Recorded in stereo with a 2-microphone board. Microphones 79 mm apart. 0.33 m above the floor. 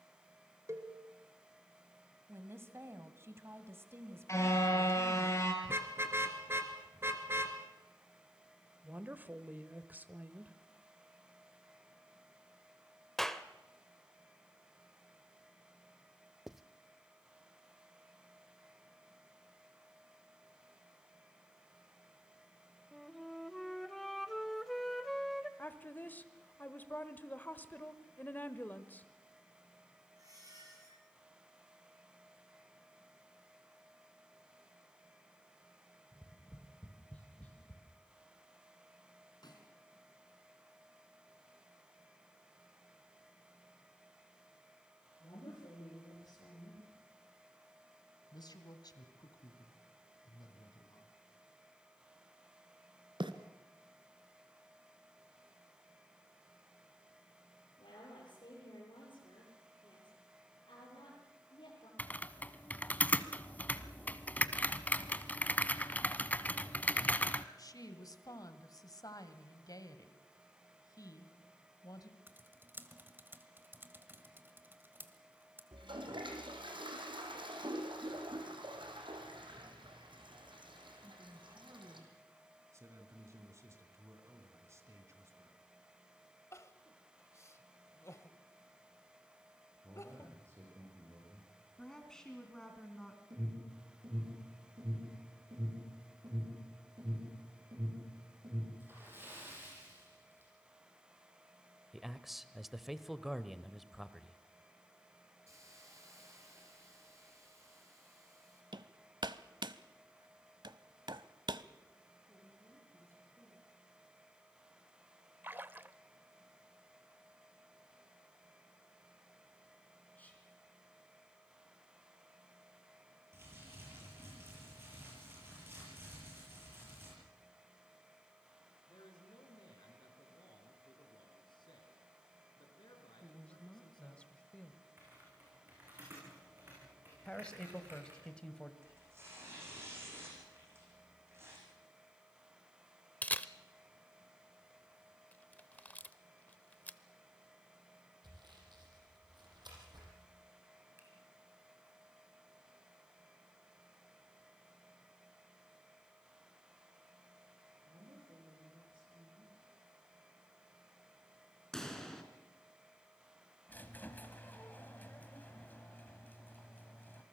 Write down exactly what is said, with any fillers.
When this failed, she tried to sting his brother. Wonderful, Leah exclaimed. After this, I was brought into the hospital in an ambulance. Mister Roach made quick movement and then went along. Well, I stayed here once now. I'll not yet go. She was fond of society and gaiety. He wanted... Said Anthony's younger sister to her own by a stage whisper. All right, said Uncle Mother. Perhaps she would rather not. He acts as the faithful guardian of his property. Paris, April first, eighteen forty.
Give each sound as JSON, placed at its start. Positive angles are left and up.
{"t": 0.7, "sound": "a cowbell", "side_deg": -40, "distance_m": 1.4}
{"t": 2.3, "sound": "a woman speaking", "side_deg": -30, "distance_m": 2.0}
{"t": 4.3, "sound": "a car horn", "side_deg": 35, "distance_m": 4.5}
{"t": 5.6, "sound": "a car horn", "side_deg": -30, "distance_m": 2.5}
{"t": 8.8, "sound": "a woman speaking", "side_deg": -20, "distance_m": 1.0}
{"t": 13.2, "sound": "a clap", "side_deg": 5, "distance_m": 1.0}
{"t": 16.5, "sound": "writing", "side_deg": -5, "distance_m": 0.5}
{"t": 22.9, "sound": "a flute", "side_deg": 5, "distance_m": 0.8}
{"t": 25.6, "sound": "a woman speaking", "side_deg": 25, "distance_m": 1.1}
{"t": 30.2, "sound": "a squeak", "side_deg": -45, "distance_m": 7.0}
{"t": 36.1, "sound": "tapping", "side_deg": 20, "distance_m": 3.5}
{"t": 39.4, "sound": "a snare drum", "side_deg": 60, "distance_m": 4.0}
{"t": 45.2, "sound": "a woman speaking", "side_deg": 55, "distance_m": 9.5}
{"t": 48.3, "sound": "a man speaking", "side_deg": 60, "distance_m": 2.0}
{"t": 53.2, "sound": "a bird", "side_deg": -85, "distance_m": 1.4}
{"t": 57.8, "sound": "a woman speaking", "side_deg": 80, "distance_m": 9.5}
{"t": 62.0, "sound": "typing on a keyboard", "side_deg": 20, "distance_m": 0.8}
{"t": 67.6, "sound": "a woman speaking", "side_deg": 50, "distance_m": 1.8}
{"t": 72.3, "sound": "typing on a keyboard", "side_deg": -25, "distance_m": 1.6}
{"t": 75.7, "sound": "a toilet flushing", "side_deg": -85, "distance_m": 3.0}
{"t": 81.0, "sound": "a man speaking", "side_deg": -35, "distance_m": 3.0}
{"t": 86.5, "sound": "crying", "side_deg": 35, "distance_m": 1.2}
{"t": 89.8, "sound": "a man speaking", "side_deg": -30, "distance_m": 8.5}
{"t": 91.8, "sound": "a woman speaking", "side_deg": 5, "distance_m": 3.0}
{"t": 93.3, "sound": "an alarm", "side_deg": -75, "distance_m": 10.0}
{"t": 98.8, "sound": "a splash", "side_deg": -25, "distance_m": 9.0}
{"t": 101.9, "sound": "a man speaking", "side_deg": -5, "distance_m": 1.0}
{"t": 105.5, "sound": "a hiss", "side_deg": -40, "distance_m": 5.0}
{"t": 108.7, "sound": "hammering", "side_deg": -70, "distance_m": 0.7}
{"t": 112.3, "sound": "a woman speaking", "side_deg": -30, "distance_m": 9.0}
{"t": 115.4, "sound": "a splash", "side_deg": -25, "distance_m": 0.5}
{"t": 120.2, "sound": "whispering", "side_deg": 20, "distance_m": 5.0}
{"t": 123.3, "sound": "crumpling", "side_deg": -30, "distance_m": 9.5}
{"t": 128.9, "sound": "a man speaking", "side_deg": 65, "distance_m": 4.5}
{"t": 133.2, "sound": "a woman speaking", "side_deg": 15, "distance_m": 1.5}
{"t": 135.0, "sound": "typing on a keyboard", "side_deg": -30, "distance_m": 9.0}
{"t": 137.2, "sound": "a man speaking", "side_deg": 15, "distance_m": 1.7}
{"t": 138.8, "sound": "tearing paper", "side_deg": -30, "distance_m": 7.5}
{"t": 143.2, "sound": "a camera shutter", "side_deg": 20, "distance_m": 0.7}
{"t": 148.2, "sound": "sawing", "side_deg": -65, "distance_m": 7.0}
{"t": 151.0, "sound": "a finger snap", "side_deg": -30, "distance_m": 5.0}
{"t": 157.8, "sound": "a woman speaking", "side_deg": -80, "distance_m": 9.0}
{"t": 161.7, "sound": "a pop", "side_deg": 10, "distance_m": 2.5}
{"t": 163.7, "sound": "a squeak", "side_deg": 20, "distance_m": 1.6}